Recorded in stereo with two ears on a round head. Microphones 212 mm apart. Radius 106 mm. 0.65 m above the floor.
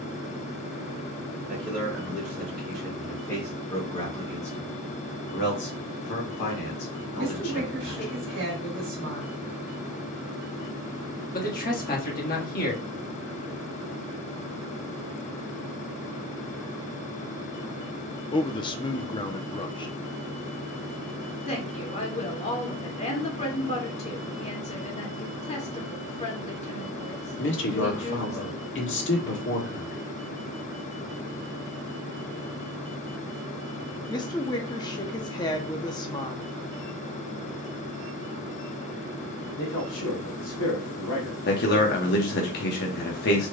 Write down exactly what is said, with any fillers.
Secular and religious education and faith broke grappling against him, or else firm finance held in Mister check Baker shook his passion. head with a smile. But the trespasser did not hear. Over the smooth ground of brush. Thank you, I will, all of it, and the bread and butter too, he answered in that detestable, friendly, timid voice. Mister York followed and stood before her. Mister Wicker shook his head with a smile. They felt sure that the spirit of the writer, secular and religious education and a faith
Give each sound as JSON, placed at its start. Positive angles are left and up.
{"t": 1.5, "sound": "a man speaking", "side_deg": -10, "distance_m": 2.5}
{"t": 7.2, "sound": "a woman speaking", "side_deg": -60, "distance_m": 2.5}
{"t": 11.3, "sound": "a man speaking", "side_deg": 40, "distance_m": 1.2}
{"t": 18.3, "sound": "a man speaking", "side_deg": 20, "distance_m": 0.6}
{"t": 21.5, "sound": "a woman speaking", "side_deg": 30, "distance_m": 1.8}
{"t": 27.4, "sound": "a woman speaking", "side_deg": 50, "distance_m": 1.6}
{"t": 34.1, "sound": "a woman speaking", "side_deg": 20, "distance_m": 0.8}
{"t": 39.6, "sound": "a man speaking", "side_deg": 70, "distance_m": 3.0}
{"t": 41.5, "sound": "a man speaking", "side_deg": 45, "distance_m": 1.0}